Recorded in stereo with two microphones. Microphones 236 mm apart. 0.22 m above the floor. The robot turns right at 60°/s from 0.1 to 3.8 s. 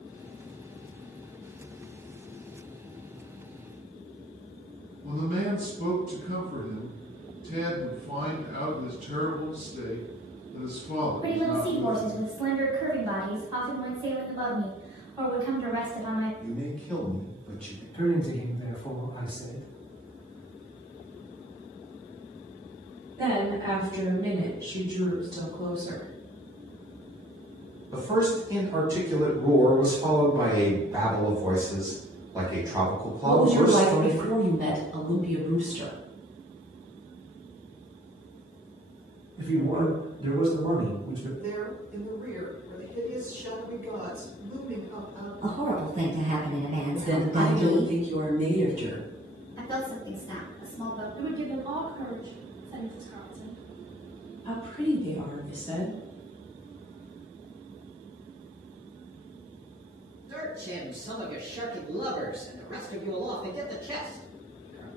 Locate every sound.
5.0 s a man speaking: 30° right (ahead or behind), 1.8 m
11.2 s a woman speaking: 20° right (ahead or behind), 1.3 m
16.4 s a man speaking: 5° left (ahead or behind), 1.0 m
17.9 s a man speaking: 20° left (ahead or behind), 1.0 m
23.2 s a woman speaking: 20° right (ahead or behind), 1.3 m
27.9 s a man speaking: 15° right (ahead or behind), 1.1 m
33.2 s a woman speaking: 30° right (ahead or behind), 1.9 m
39.4 s a man speaking: 20° right (ahead or behind), 1.1 m
41.4 s a woman speaking: 10° right (ahead or behind), 1.3 m
45.4 s a woman speaking: 35° right (ahead or behind), 1.3 m
46.9 s a woman speaking: 30° right (ahead or behind), 1.8 m
49.6 s a woman speaking: 15° left (ahead or behind), 1.1 m
51.2 s a woman speaking: 15° right (ahead or behind), 1.0 m
54.5 s a woman speaking: 25° left (ahead or behind), 1.1 m
60.3 s a man speaking: 10° right (ahead or behind), 1.7 m